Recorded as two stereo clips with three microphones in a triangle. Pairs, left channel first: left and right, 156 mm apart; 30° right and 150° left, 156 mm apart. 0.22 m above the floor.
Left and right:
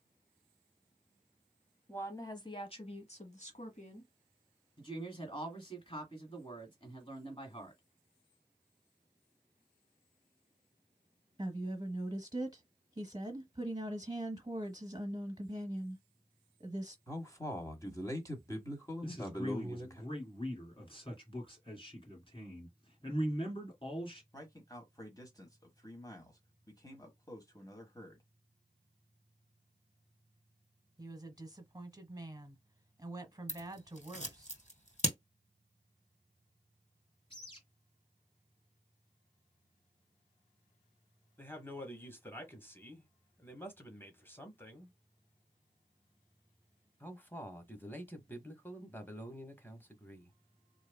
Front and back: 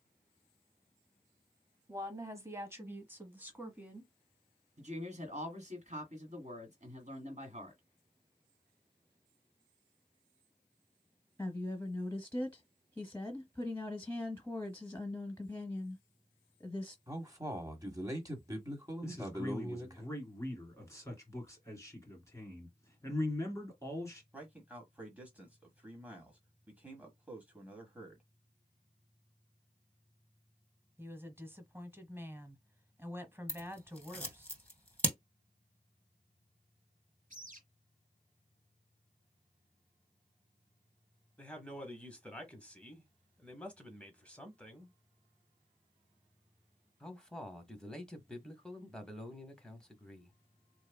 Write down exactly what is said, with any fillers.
One has the attributes of the scorpion. The juniors had all received copies of the words and had learned them by heart. Have you ever noticed it? He said, putting out his hand towards his unknown companion. This... How far do the later biblical and Babylonian... Misssus Greeley was a great reader of such books as she could obtain, and remembered all she... Striking out for a distance of three miles, we came up close to another herd. He was a disappointed man, and went from bad to worse. They have no other use that I can see, and they must have been made for something. How far do the later biblical and Babylonian accounts agree?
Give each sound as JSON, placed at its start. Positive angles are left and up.
{"t": 1.9, "sound": "a woman speaking", "azimuth_deg": 140, "distance_m": 1.0}
{"t": 4.8, "sound": "a woman speaking", "azimuth_deg": 135, "distance_m": 1.9}
{"t": 11.4, "sound": "a woman speaking", "azimuth_deg": -85, "distance_m": 1.0}
{"t": 17.1, "sound": "a man speaking", "azimuth_deg": 125, "distance_m": 1.5}
{"t": 19.0, "sound": "a man speaking", "azimuth_deg": 40, "distance_m": 2.5}
{"t": 24.3, "sound": "a man speaking", "azimuth_deg": 85, "distance_m": 1.4}
{"t": 31.0, "sound": "a woman speaking", "azimuth_deg": -140, "distance_m": 1.2}
{"t": 33.5, "sound": "scissors", "azimuth_deg": 50, "distance_m": 2.5}
{"t": 37.3, "sound": "a bird", "azimuth_deg": 135, "distance_m": 1.8}
{"t": 41.4, "sound": "a man speaking", "azimuth_deg": 40, "distance_m": 1.1}
{"t": 47.0, "sound": "a man speaking", "azimuth_deg": 45, "distance_m": 1.0}